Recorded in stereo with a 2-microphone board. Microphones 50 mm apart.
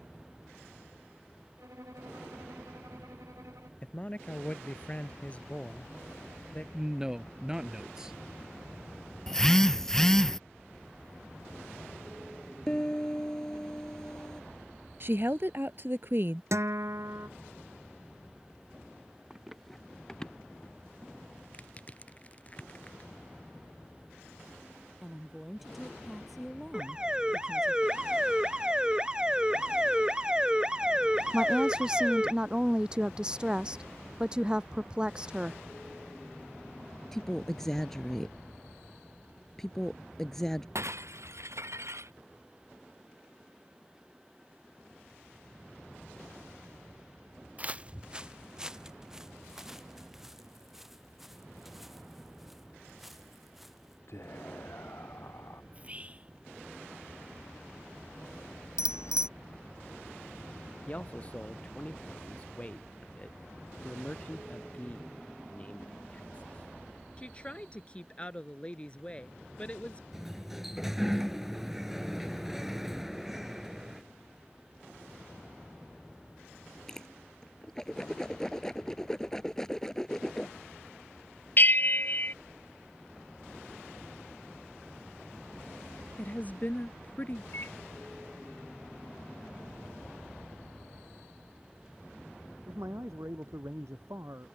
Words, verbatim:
If Monica would befriend his boy, they... No, not notes. She held it out to the Queen. And I'm going to take Patsy along. My answer seemed not only to have distressed, but to have perplexed her. People exaggerate. People exaggerate. He also sold twenty pounds weight of it to a merchant of Guinea named Princess. She tried to keep out of the lady's way, but it was... It has been a pretty... If my eyes were able to range afar,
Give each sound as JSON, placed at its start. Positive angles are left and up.
{"t": 1.6, "sound": "a violin", "side_deg": -85}
{"t": 3.8, "sound": "a man speaking", "side_deg": 30}
{"t": 6.7, "sound": "a man speaking", "side_deg": -10}
{"t": 9.3, "sound": "a phone buzzing", "side_deg": 10}
{"t": 12.7, "sound": "a piano", "side_deg": 15}
{"t": 15.0, "sound": "a woman speaking", "side_deg": -50}
{"t": 16.5, "sound": "a guitar", "side_deg": -75}
{"t": 19.3, "sound": "running footsteps", "side_deg": -10}
{"t": 21.5, "sound": "crushing", "side_deg": 30}
{"t": 25.0, "sound": "a woman speaking", "side_deg": 0}
{"t": 26.7, "sound": "an alarm", "side_deg": -20}
{"t": 31.3, "sound": "a woman speaking", "side_deg": -15}
{"t": 37.1, "sound": "a woman speaking", "side_deg": 10}
{"t": 40.8, "sound": "breaking glass", "side_deg": -70}
{"t": 47.6, "sound": "footsteps", "side_deg": -35}
{"t": 54.1, "sound": "whispering", "side_deg": 60}
{"t": 55.7, "sound": "whispering", "side_deg": -30}
{"t": 58.8, "sound": "a bicycle bell", "side_deg": 70}
{"t": 60.9, "sound": "a man speaking", "side_deg": 30}
{"t": 67.2, "sound": "a woman speaking", "side_deg": 25}
{"t": 70.1, "sound": "a sliding door", "side_deg": -5}
{"t": 76.9, "sound": "a whoosh", "side_deg": 10}
{"t": 81.6, "sound": "a bell", "side_deg": 45}
{"t": 86.2, "sound": "a woman speaking", "side_deg": 35}
{"t": 87.5, "sound": "a microwave", "side_deg": 55}
{"t": 92.7, "sound": "a man speaking", "side_deg": -70}